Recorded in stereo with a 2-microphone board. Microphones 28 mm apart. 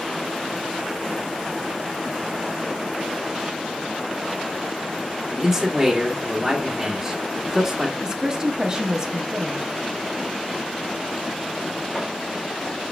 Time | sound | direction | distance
5.3 | a man speaking | 20° right (ahead or behind) | 1.2 m
8.0 | a woman speaking | 25° right (ahead or behind) | 0.6 m